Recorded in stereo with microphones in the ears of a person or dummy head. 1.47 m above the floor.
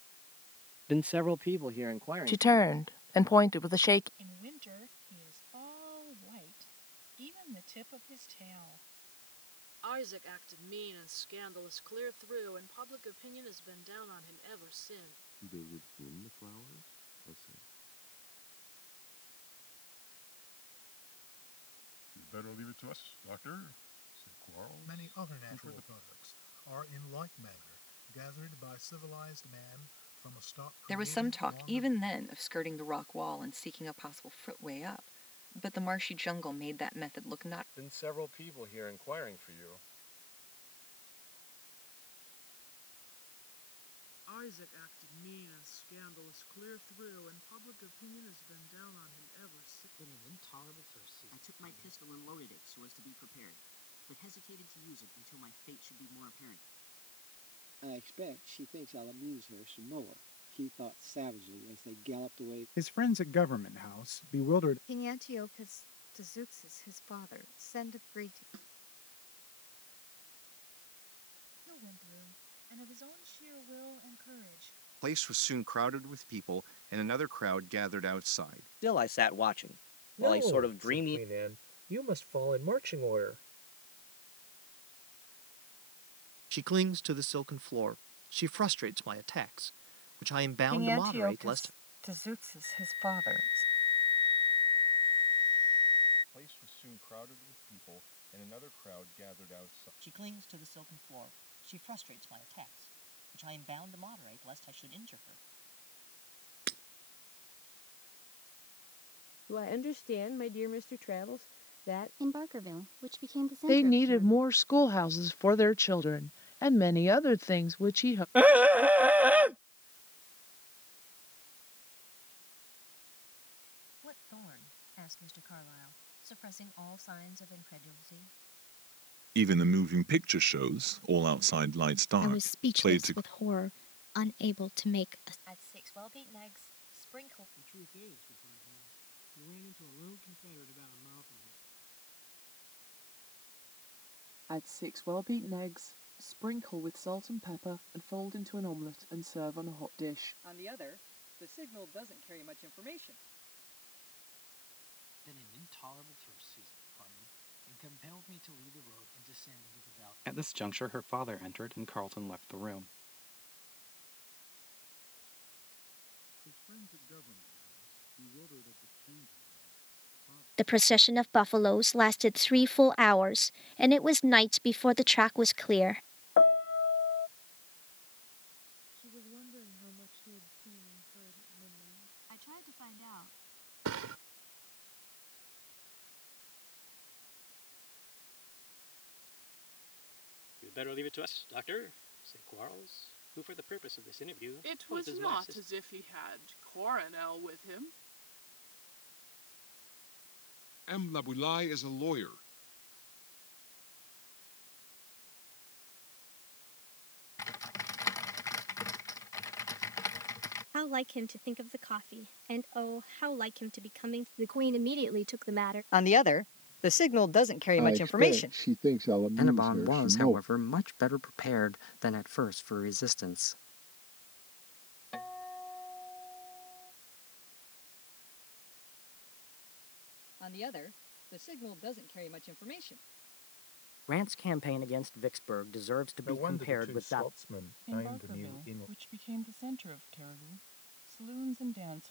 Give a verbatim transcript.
Been several people here inquiring. She turned and pointed with a shake. In winter, he is all white, even the tip of his tail. Isaac acted mean and scandalous clear through, and public opinion has been down on him ever since. They live in the flowers? I see. You'd better leave it to us, Doctor. Said Quarles. Many other natural products are in like manner gathered by civilized man from a stock. There was some talk even then of skirting the rock wall and seeking a possible footway up. But the marshy jungle made that method look not... Been several people here inquiring for you. Isaac acted mean and scandalous clear through, and public opinion has been down on him ever since. Been an intolerable thirsty. I took my pistol and loaded it so as to be prepared, but hesitated to use it until my fate should be more apparent. I expect she thinks I'll amuse her some more, he thought savagely as they galloped away. His friends at Government House, bewildered. King Antiochus to Zeuxis, his father, sendeth greeting. He went through, and of his own sheer will and courage. The place was soon crowded with people, and another crowd gathered outside. Still I sat watching, while no, a sort of dreamy... Queen Anne, you must fall in marching order. She clings to the silken floor. She frustrates my attacks, which I am bound King to moderate Antiochus lest... to Zeuxis, his father. The place was soon crowded with people, and another crowd gathered outside. She clings to the silken floor. She frustrates my attacks, which I am bound to moderate lest I should injure her. Do I understand, my dear Mister Travels, that in Barkerville, which became the center they needed of more schoolhouses for their children, and many other things which he... What thorn? Asked Mister Carlyle, suppressing all signs of incredulity. Even the moving picture shows, all outside lights dark, I was speechless to... with horror, unable to make a... Add six well-beaten eggs, sprinkle... The truth is, replied Holmes, we ran into a lone Confederate about a mile from here. Add six well-beaten eggs, sprinkle with salt and pepper, and fold into an omelette and serve on a hot dish. On the other, the signal doesn't carry much information. Been an intolerable thirst season upon me, and compelled me to leave the road and descend into the valley. At this juncture, her father entered, and Carlton left the room. His friends at Government House, bewildered at the change in him. The procession of buffaloes lasted three full hours, and it was night before the track was clear. She was wondering how much he had seen and heard at midnight. I tried to find out. You'd better leave it to us, Doctor, said Quarles, who for the purpose of this interview... It was not as if he had Coronel with him. M. Laboulaye is a lawyer. How like him to think of the coffee, and oh, how like him to be coming. The Queen immediately took the matter. On the other, the signal doesn't carry I much information. She thinks I'll amuse Hennebon her was, however, much better prepared than at first for resistance. On the other, the signal doesn't carry much information. Grant's campaign against Vicksburg deserves to be compared with that in Barkerville, which became the center of Caribou, saloons and dance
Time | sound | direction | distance
0.9 | a man speaking | centre (ahead or behind) | ?
2.3 | a woman speaking | 20° left (ahead or behind) | ?
4.2 | a woman speaking | 40° right (ahead or behind) | ?
9.8 | a woman speaking | 70° right (ahead or behind) | ?
15.4 | a man speaking | 30° left (ahead or behind) | ?
22.1 | a man speaking | 75° left (ahead or behind) | ?
24.9 | a man speaking | 80° left | ?
30.9 | a woman speaking | centre (ahead or behind) | ?
37.8 | a man speaking | 15° left (ahead or behind) | ?
44.3 | a woman speaking | 65° left (ahead or behind) | ?
50.0 | a man speaking | 25° left (ahead or behind) | ?
51.3 | a man speaking | 65° left (ahead or behind) | ?
57.8 | a man speaking | 35° right (ahead or behind) | ?
62.8 | a man speaking | 60° left (ahead or behind) | ?
64.9 | a woman speaking | 60° left (ahead or behind) | ?
68.5 | a snare drum | 75° right (ahead or behind) | ?
71.7 | a woman speaking | 55° right (ahead or behind) | ?
75.0 | a man speaking | 65° right (ahead or behind) | ?
78.8 | a man speaking | 45° left (ahead or behind) | ?
80.2 | a man speaking | 45° right (ahead or behind) | ?
86.5 | a man speaking | 60° right (ahead or behind) | ?
90.7 | a woman speaking | 5° right (ahead or behind) | ?
92.6 | a flute | 30° left (ahead or behind) | ?
96.3 | a man speaking | 10° left (ahead or behind) | ?
100.0 | a man speaking | 30° right (ahead or behind) | ?
106.7 | breaking glass | 55° right (ahead or behind) | ?
109.5 | a woman speaking | 45° left (ahead or behind) | ?
112.2 | a woman speaking | 15° right (ahead or behind) | ?
113.7 | a woman speaking | 20° left (ahead or behind) | ?
118.3 | a scream | 5° right (ahead or behind) | ?
124.0 | a woman speaking | 65° left (ahead or behind) | ?
129.3 | a man speaking | 50° right (ahead or behind) | ?
132.2 | a woman speaking | 60° left (ahead or behind) | ?
135.5 | a woman speaking | centre (ahead or behind) | ?
137.6 | a man speaking | 40° left (ahead or behind) | ?
144.5 | a woman speaking | 15° right (ahead or behind) | ?
150.4 | a woman speaking | 10° right (ahead or behind) | ?
155.2 | a man speaking | centre (ahead or behind) | ?
160.2 | a man speaking | centre (ahead or behind) | ?
166.4 | a man speaking | 35° left (ahead or behind) | ?
170.6 | a woman speaking | centre (ahead or behind) | ?
176.4 | a piano | 65° left (ahead or behind) | ?
178.9 | a woman speaking | 20° right (ahead or behind) | ?
182.3 | a woman speaking | 80° right | ?
183.8 | a thud | 65° right (ahead or behind) | ?
190.6 | a man speaking | 45° left (ahead or behind) | ?
194.6 | a woman speaking | 65° right (ahead or behind) | ?
200.9 | a man speaking | 70° left (ahead or behind) | ?
207.4 | typing on a keyboard | 20° left (ahead or behind) | ?
210.7 | a woman speaking | 40° right (ahead or behind) | ?
214.4 | a woman speaking | 50° right (ahead or behind) | ?
215.9 | a woman speaking | 40° left (ahead or behind) | ?
217.8 | a man speaking | 15° right (ahead or behind) | ?
219.4 | a man speaking | 75° left (ahead or behind) | ?
225.1 | a guitar | 5° left (ahead or behind) | ?
230.4 | a woman speaking | 50° left (ahead or behind) | ?
234.1 | a man speaking | 55° left (ahead or behind) | ?
236.2 | a man speaking | 50° left (ahead or behind) | ?
237.9 | a woman speaking | 30° right (ahead or behind) | ?